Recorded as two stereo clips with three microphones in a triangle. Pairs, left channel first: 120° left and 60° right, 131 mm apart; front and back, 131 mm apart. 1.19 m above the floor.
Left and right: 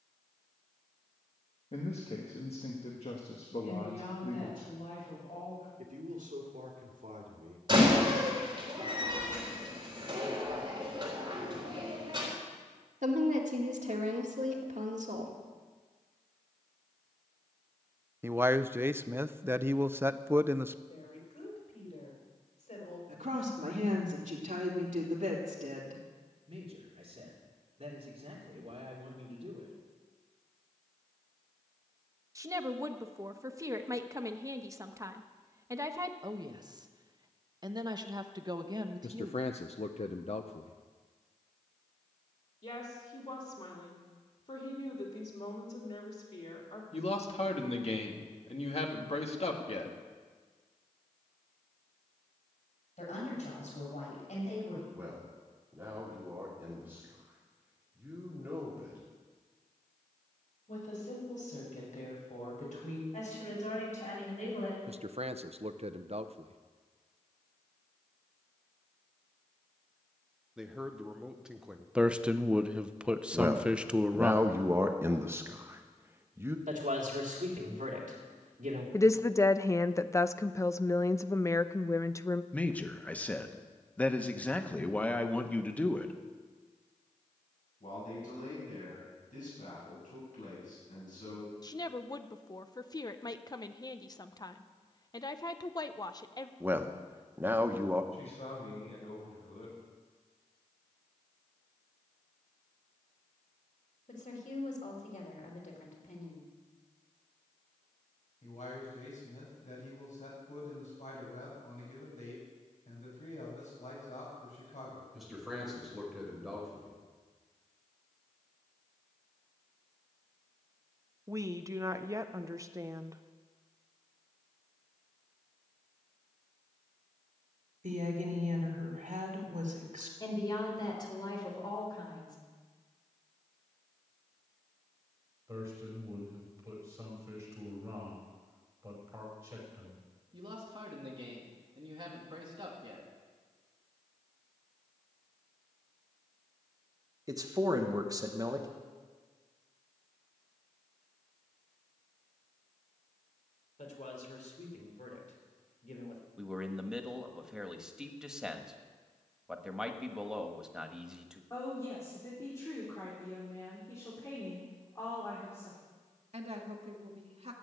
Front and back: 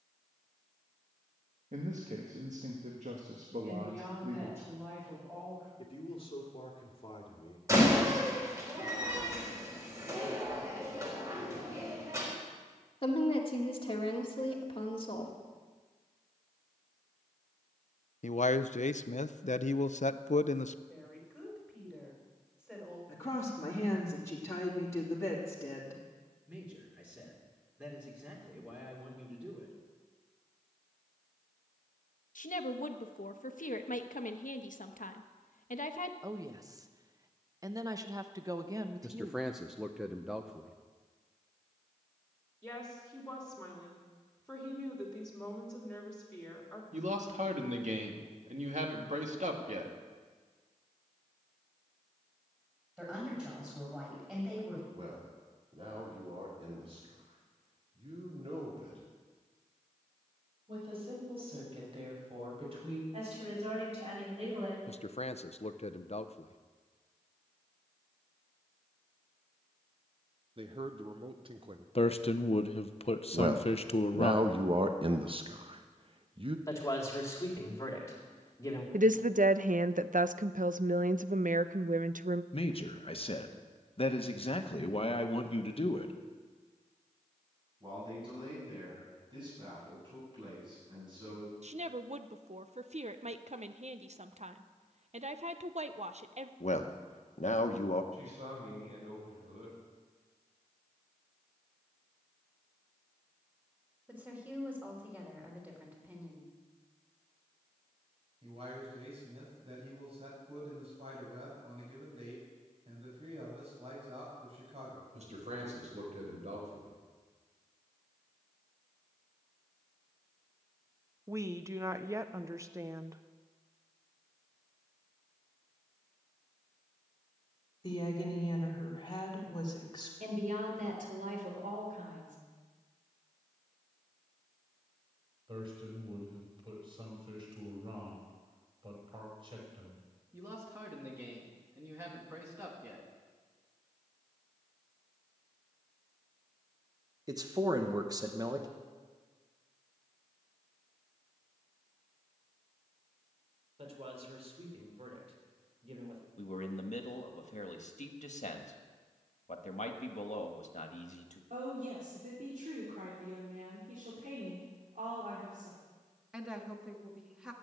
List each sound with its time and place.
1.7 s a man speaking: 155° left, 1.6 m
3.6 s a woman speaking: 110° left, 7.5 m
5.8 s a man speaking: 45° right, 2 m
7.7 s a door slam: 115° right, 4 m
13.0 s a woman speaking: 45° right, 2 m
18.2 s a man speaking: 10° left, 0.5 m
20.9 s a woman speaking: 95° left, 4.5 m
23.1 s a woman speaking: 70° right, 3 m
26.5 s a man speaking: 100° right, 3.5 m
32.4 s a woman speaking: 5° left, 1.0 m
36.2 s a woman speaking: 115° right, 1.1 m
39.0 s a man speaking: 95° left, 0.7 m
42.6 s a woman speaking: 85° left, 2.5 m
46.9 s a man speaking: 155° left, 1.8 m
53.0 s a woman speaking: 100° left, 7 m
54.9 s a man speaking: 135° right, 3.5 m
60.7 s a woman speaking: 135° left, 6.5 m
63.1 s a woman speaking: 140° left, 9 m
64.9 s a man speaking: 30° right, 0.7 m
70.6 s a man speaking: 145° right, 0.8 m
72.0 s a man speaking: 20° left, 0.8 m
73.3 s a man speaking: 130° right, 0.8 m
76.7 s a man speaking: 70° right, 3.5 m
78.9 s a woman speaking: 175° right, 0.6 m
82.5 s a man speaking: 40° left, 1.1 m
87.8 s a man speaking: 130° left, 8.5 m
91.6 s a woman speaking: 170° left, 0.8 m
96.6 s a man speaking: 15° left, 1.1 m
98.1 s a man speaking: 155° left, 6.5 m
104.1 s a woman speaking: 105° left, 3.5 m
108.4 s a man speaking: 140° left, 7.5 m
115.1 s a man speaking: 150° right, 5.5 m
121.3 s a woman speaking: 115° right, 0.8 m
127.8 s a woman speaking: 55° right, 3 m
130.2 s a woman speaking: 175° left, 3.5 m
135.5 s a man speaking: 130° right, 5.5 m
140.3 s a man speaking: 110° right, 2 m
147.3 s a man speaking: 120° right, 1.2 m
153.8 s a man speaking: 140° left, 3.5 m
156.4 s a man speaking: 25° left, 1.5 m
161.5 s a woman speaking: 175° right, 3.5 m
166.3 s a woman speaking: 95° right, 1.8 m